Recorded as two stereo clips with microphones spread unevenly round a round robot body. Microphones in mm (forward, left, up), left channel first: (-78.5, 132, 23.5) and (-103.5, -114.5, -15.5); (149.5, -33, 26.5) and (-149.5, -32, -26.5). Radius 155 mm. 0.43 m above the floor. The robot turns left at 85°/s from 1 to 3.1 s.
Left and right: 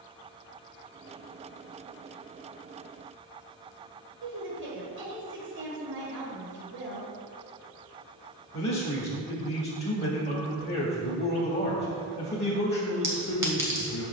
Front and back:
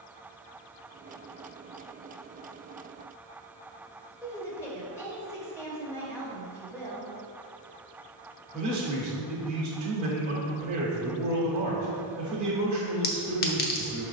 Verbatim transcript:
For this reason, it leaves too many unprepared for the world of art and for the emotional experiences we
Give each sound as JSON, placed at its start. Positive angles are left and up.
{"t": 4.2, "sound": "a woman speaking", "azimuth_deg": -85, "distance_m": 1.9}
{"t": 8.5, "sound": "a man speaking", "azimuth_deg": 130, "distance_m": 1.1}
{"t": 13.0, "sound": "a clink", "azimuth_deg": -45, "distance_m": 0.9}